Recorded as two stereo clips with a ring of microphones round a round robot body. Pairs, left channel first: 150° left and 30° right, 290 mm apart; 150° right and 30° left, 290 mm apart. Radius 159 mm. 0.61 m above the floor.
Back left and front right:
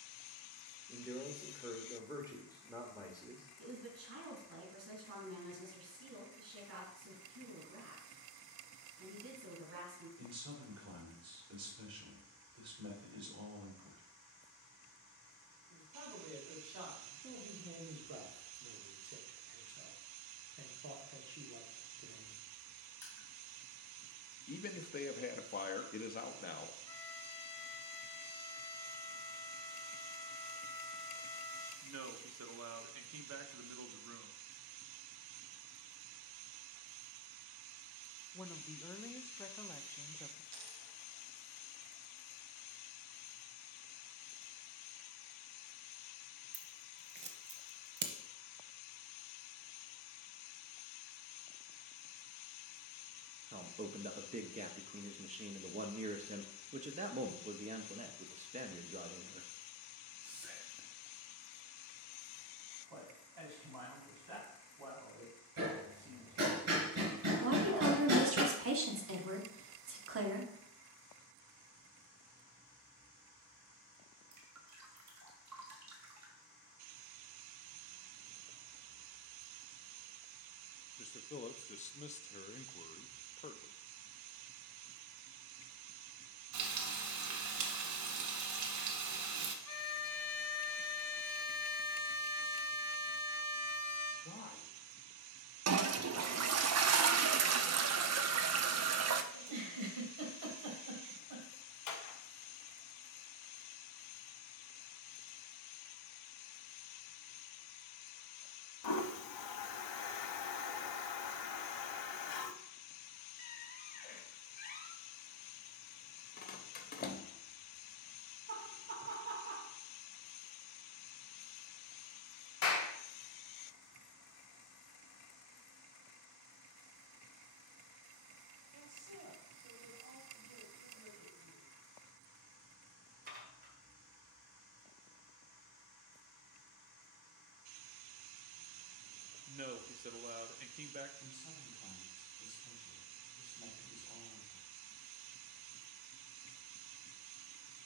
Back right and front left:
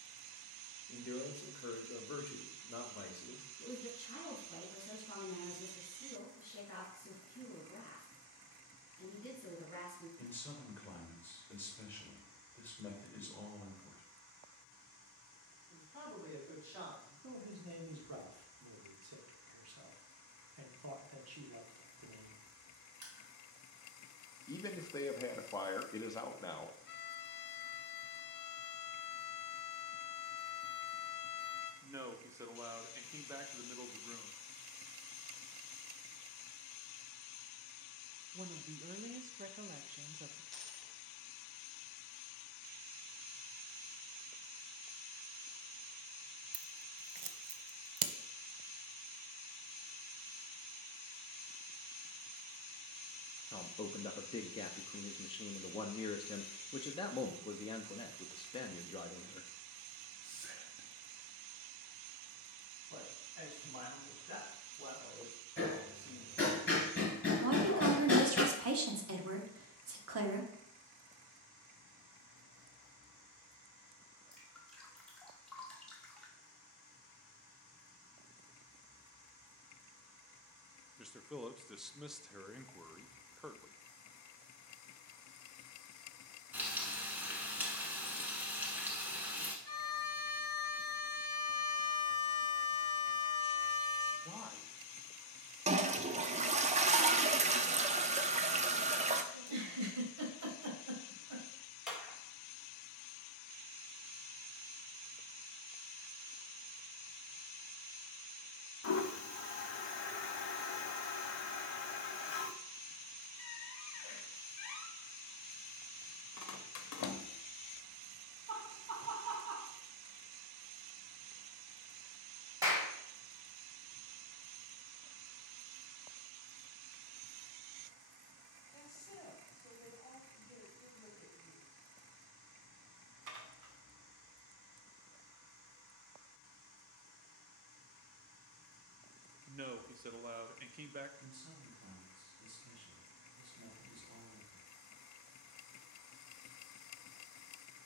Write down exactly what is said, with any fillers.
Endurance and courage are virtues, not vices. It was but child's play for so strong a man as Mister Steele to shake off so cruel a wrath. And he did so with a rasping. In southern climates, especially, this method is all on foot. He's probably a good shot. Well, his name is Ralph, Lady Tick herself, and thought that she liked the name. Even if they have had a fire, it is out now. No, he said aloud, and came back to the middle of the room. One of the earliest recollections of Tom opened up a big gap between his machine and the one nearest him, which at that moment was the Antoinette with the Spaniard driving her. But as to my uncle Seth, well, walking over Mistress Patience, Edward, said Clara. Mister Phillips dismissed her inquiry curtly. God. No, he said aloud, and came back. In southern climates, especially, this method is all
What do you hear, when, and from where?
0.9 s a man speaking: 110° right, 1.2 m
3.6 s a woman speaking: 70° right, 4.5 m
10.2 s a man speaking: 65° right, 2.5 m
15.7 s a man speaking: 50° right, 5 m
17.2 s a man speaking: 10° left, 1.9 m
23.0 s crushing: 70° left, 2.5 m
24.5 s a man speaking: 145° left, 0.9 m
26.9 s a violin: 130° right, 1.4 m
31.8 s a man speaking: 50° right, 1.0 m
38.3 s a woman speaking: 75° left, 0.7 m
40.5 s a dropped coin: 60° right, 1.4 m
46.5 s scissors: 20° left, 0.6 m
53.5 s a man speaking: 85° right, 0.7 m
60.2 s whispering: 55° left, 0.9 m
62.9 s a man speaking: 20° right, 3 m
65.6 s hammering: 65° right, 4.5 m
67.4 s a woman speaking: 5° left, 1.6 m
74.3 s dripping: 60° right, 1.9 m
81.0 s a man speaking: 115° left, 0.6 m
86.5 s frying: 55° right, 1.0 m
89.7 s a violin: 70° left, 3 m
94.2 s a man speaking: 120° left, 1.2 m
95.7 s a toilet flushing: 30° right, 0.7 m
99.3 s a giggle: 5° right, 2.0 m
101.9 s a clap: 120° left, 3 m
108.8 s a toilet flushing: 165° left, 0.7 m
113.4 s a squeak: 155° right, 1.0 m
118.5 s laughter: 20° left, 1.1 m
122.6 s a clap: 110° left, 2.5 m
128.7 s a woman speaking: 70° right, 3 m
133.3 s dishes clattering: 30° left, 1.4 m
139.5 s a man speaking: straight ahead, 0.8 m
141.2 s a man speaking: 85° left, 4 m